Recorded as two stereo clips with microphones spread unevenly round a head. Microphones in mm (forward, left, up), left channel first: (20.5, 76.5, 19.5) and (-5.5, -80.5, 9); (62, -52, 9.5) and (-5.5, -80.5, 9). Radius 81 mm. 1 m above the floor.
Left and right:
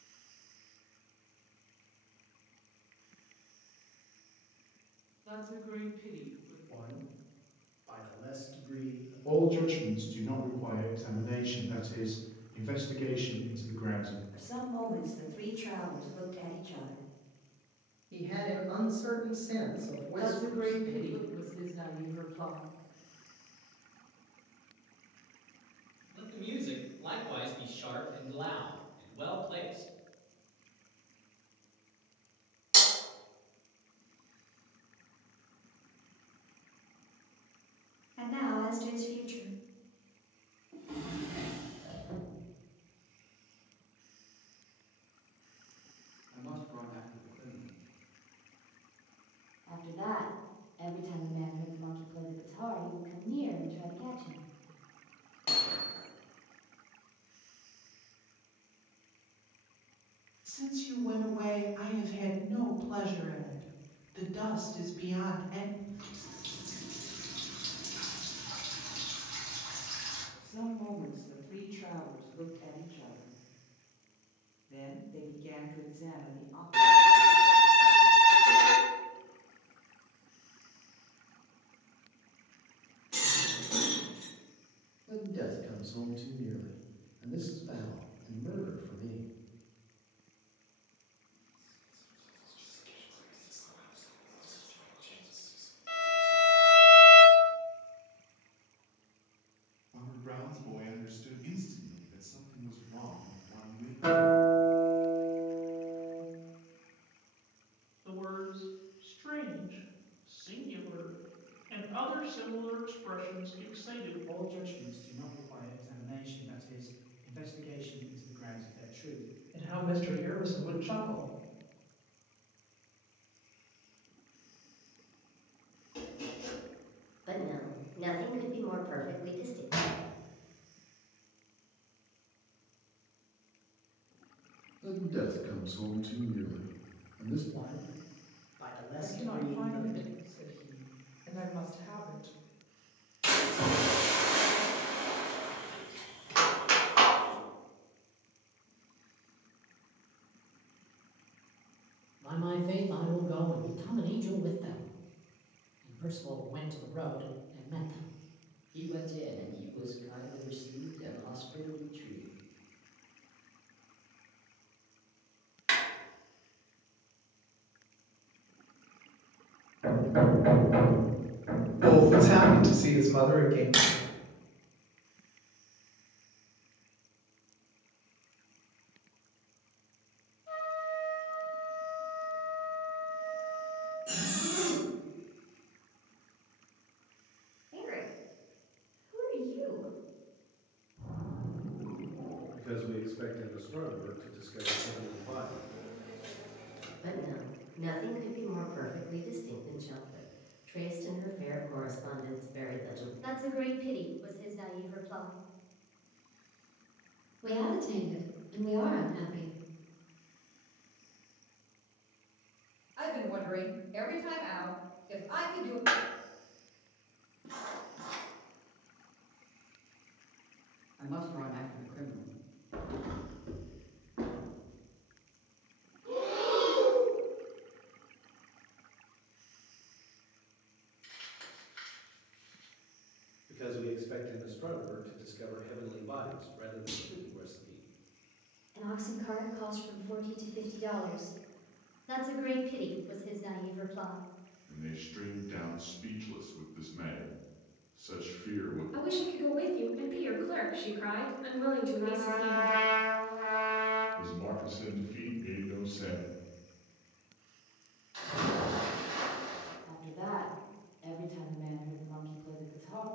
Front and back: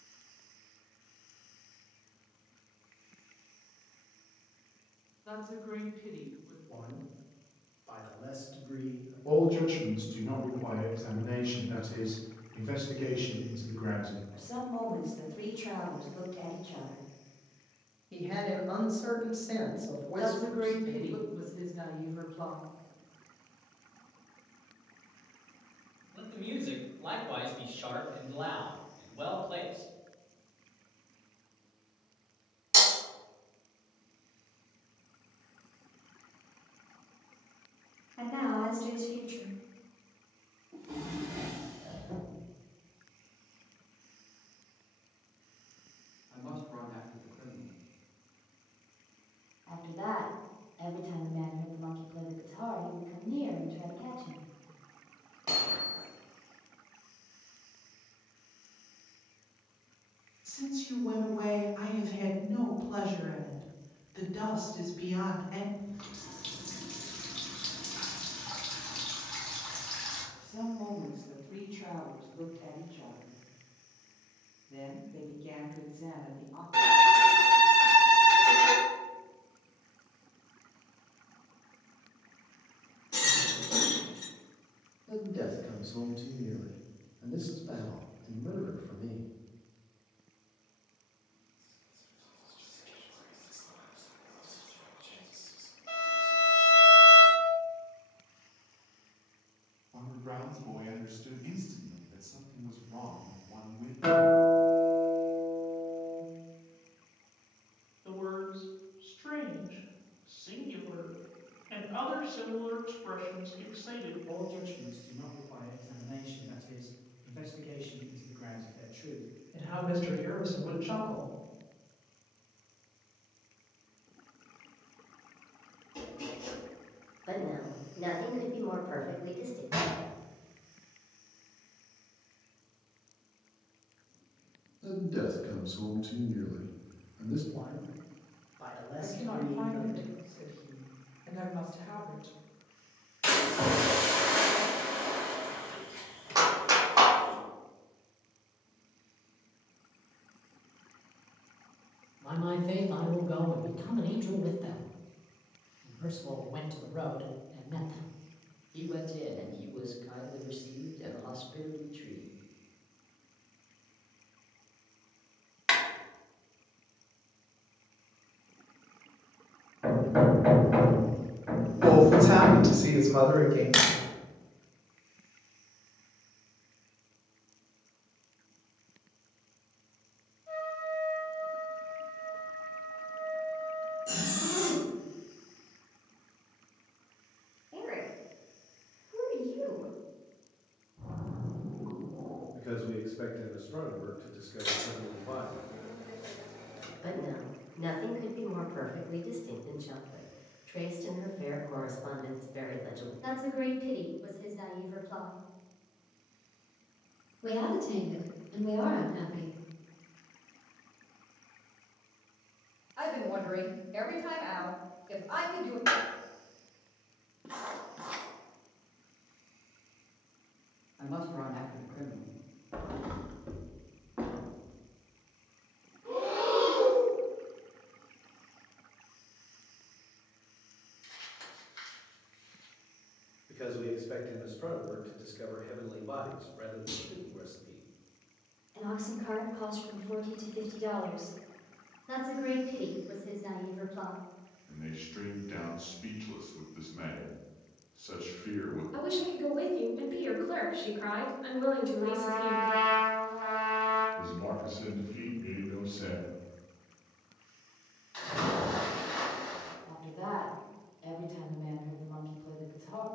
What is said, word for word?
By a less degree, all judgments do not require examination, that is, investigation into the grounds of. For some moments the three travelers looked at each other. He had an uncertain sense of whispers. That's a great pity, was his naive reply. Let the music likewise be sharp and loud and well placed. And now as to his future. I must run after the criminal. After that, every time the man heard the monkey play the guitar, he would come near and try to catch him. Since you went away, I have had no pleasure in it. The dust is beyond any... For some moments the three travelers looked at each other. Then they began to examine the opposite. Sudden death comes home too nearly, and this is battle and murder for me. Farmer Brown's boy understood instantly that something was wrong with one wing. The words strange, singular, and other similar expressions excited. All judgments do not require examination, that is, investigation into the grounds of their truth. And how Mister Harrison would chuckle. But no, nothing could be more perfectly distinct. Sudden death comes home too nearly, and this one, by the less degree... I cannot find it, said he, and I must have it. By my faith, I will go and become an angel with them. And Percival went to the road and met them. He went in, and he was kindly received and hospitably treated. Wolf was happy to see his mother again. Eric, who are you? Because we expected Astronomer to discover seventy-five. But no, nothing could be more perfectly distinct than chocolate, traced in her fair correspondent's very legible. That's a great pity, was his naive reply. We have attained it, and we are unhappy. I've been wondering, every time out, if I could do a... I must run after the criminal. Because we expect an astronomer to discover heavenly bodies rather than a cooking recipe. An oxen cart cost from forty to fifty dollars. That's a great pity, was his naive reply. And they streamed down speechless with dismay. Such fear was... I wish I could go with you and be your clerk, she cried, unwilling to release his hand. His moccasin feet made no sound. After that, every time the man heard the monkey play the guitar...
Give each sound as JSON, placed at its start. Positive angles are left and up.
{"t": 5.2, "sound": "a woman speaking", "azimuth_deg": -50, "distance_m": 1.2}
{"t": 6.7, "sound": "a man speaking", "azimuth_deg": -30, "distance_m": 1.5}
{"t": 9.2, "sound": "a man speaking", "azimuth_deg": 20, "distance_m": 0.9}
{"t": 14.3, "sound": "a woman speaking", "azimuth_deg": 10, "distance_m": 1.3}
{"t": 18.1, "sound": "a woman speaking", "azimuth_deg": -70, "distance_m": 1.1}
{"t": 20.2, "sound": "a woman speaking", "azimuth_deg": 15, "distance_m": 1.6}
{"t": 26.1, "sound": "a man speaking", "azimuth_deg": -90, "distance_m": 1.1}
{"t": 32.7, "sound": "breaking glass", "azimuth_deg": -155, "distance_m": 0.5}
{"t": 38.2, "sound": "a woman speaking", "azimuth_deg": 70, "distance_m": 0.8}
{"t": 40.7, "sound": "a drawer", "azimuth_deg": -175, "distance_m": 0.6}
{"t": 46.3, "sound": "a man speaking", "azimuth_deg": -50, "distance_m": 1.6}
{"t": 49.7, "sound": "a woman speaking", "azimuth_deg": 20, "distance_m": 1.3}
{"t": 55.5, "sound": "hammering", "azimuth_deg": 140, "distance_m": 0.6}
{"t": 60.5, "sound": "a woman speaking", "azimuth_deg": -25, "distance_m": 1.9}
{"t": 65.8, "sound": "a running tap", "azimuth_deg": -55, "distance_m": 1.0}
{"t": 70.3, "sound": "a woman speaking", "azimuth_deg": 35, "distance_m": 1.0}
{"t": 76.7, "sound": "a violin", "azimuth_deg": -140, "distance_m": 0.8}
{"t": 83.1, "sound": "a rattle", "azimuth_deg": -10, "distance_m": 1.4}
{"t": 85.1, "sound": "a man speaking", "azimuth_deg": -15, "distance_m": 1.5}
{"t": 91.6, "sound": "whispering", "azimuth_deg": 90, "distance_m": 0.8}
{"t": 95.9, "sound": "a violin", "azimuth_deg": 60, "distance_m": 0.7}
{"t": 99.9, "sound": "a man speaking", "azimuth_deg": -120, "distance_m": 1.0}
{"t": 104.0, "sound": "a guitar", "azimuth_deg": -55, "distance_m": 0.9}
{"t": 108.0, "sound": "a woman speaking", "azimuth_deg": -40, "distance_m": 1.6}
{"t": 114.3, "sound": "a man speaking", "azimuth_deg": -5, "distance_m": 1.3}
{"t": 119.5, "sound": "a woman speaking", "azimuth_deg": -20, "distance_m": 2.0}
{"t": 126.0, "sound": "chopping", "azimuth_deg": 35, "distance_m": 1.2}
{"t": 127.3, "sound": "a woman speaking", "azimuth_deg": 25, "distance_m": 0.9}
{"t": 129.7, "sound": "knocking", "azimuth_deg": 150, "distance_m": 0.5}
{"t": 134.8, "sound": "a man speaking", "azimuth_deg": -25, "distance_m": 1.2}
{"t": 137.5, "sound": "a man speaking", "azimuth_deg": 105, "distance_m": 0.8}
{"t": 139.0, "sound": "a woman speaking", "azimuth_deg": 10, "distance_m": 1.1}
{"t": 143.2, "sound": "a splash", "azimuth_deg": -40, "distance_m": 1.6}
{"t": 146.3, "sound": "a clap", "azimuth_deg": -115, "distance_m": 0.6}
{"t": 152.2, "sound": "a man speaking", "azimuth_deg": -40, "distance_m": 0.8}
{"t": 158.7, "sound": "a man speaking", "azimuth_deg": -55, "distance_m": 0.9}
{"t": 165.7, "sound": "a clap", "azimuth_deg": -70, "distance_m": 0.8}
{"t": 169.8, "sound": "hammering", "azimuth_deg": -75, "distance_m": 1.1}
{"t": 171.8, "sound": "a woman speaking", "azimuth_deg": -130, "distance_m": 0.8}
{"t": 173.7, "sound": "a camera shutter", "azimuth_deg": -55, "distance_m": 0.5}
{"t": 180.5, "sound": "a trumpet", "azimuth_deg": 100, "distance_m": 0.6}
{"t": 184.1, "sound": "a zipper", "azimuth_deg": -15, "distance_m": 1.0}
{"t": 187.7, "sound": "a woman speaking", "azimuth_deg": -75, "distance_m": 0.9}
{"t": 191.0, "sound": "a splash", "azimuth_deg": -120, "distance_m": 0.9}
{"t": 192.6, "sound": "a man speaking", "azimuth_deg": -35, "distance_m": 0.5}
{"t": 194.6, "sound": "dishes clattering", "azimuth_deg": -10, "distance_m": 1.9}
{"t": 197.0, "sound": "a woman speaking", "azimuth_deg": -30, "distance_m": 1.5}
{"t": 203.2, "sound": "a woman speaking", "azimuth_deg": -20, "distance_m": 1.6}
{"t": 207.4, "sound": "a woman speaking", "azimuth_deg": -20, "distance_m": 1.4}
{"t": 213.0, "sound": "a woman speaking", "azimuth_deg": -70, "distance_m": 1.0}
{"t": 215.9, "sound": "a clap", "azimuth_deg": -20, "distance_m": 1.5}
{"t": 217.4, "sound": "writing", "azimuth_deg": -80, "distance_m": 0.6}
{"t": 221.0, "sound": "a man speaking", "azimuth_deg": -15, "distance_m": 1.8}
{"t": 222.7, "sound": "a thud", "azimuth_deg": -90, "distance_m": 0.6}
{"t": 226.1, "sound": "breathing", "azimuth_deg": -95, "distance_m": 0.9}
{"t": 231.0, "sound": "crumpling", "azimuth_deg": 0, "distance_m": 1.3}
{"t": 233.5, "sound": "a man speaking", "azimuth_deg": -50, "distance_m": 1.2}
{"t": 236.9, "sound": "a clunk", "azimuth_deg": -10, "distance_m": 0.6}
{"t": 238.7, "sound": "a woman speaking", "azimuth_deg": 5, "distance_m": 1.5}
{"t": 242.1, "sound": "a woman speaking", "azimuth_deg": 80, "distance_m": 0.5}
{"t": 244.7, "sound": "a man speaking", "azimuth_deg": -55, "distance_m": 1.2}
{"t": 248.9, "sound": "a woman speaking", "azimuth_deg": -5, "distance_m": 1.7}
{"t": 252.0, "sound": "a trumpet", "azimuth_deg": 30, "distance_m": 0.9}
{"t": 254.2, "sound": "a man speaking", "azimuth_deg": 25, "distance_m": 0.7}
{"t": 258.1, "sound": "a splash", "azimuth_deg": -45, "distance_m": 1.6}
{"t": 259.8, "sound": "a woman speaking", "azimuth_deg": 5, "distance_m": 1.7}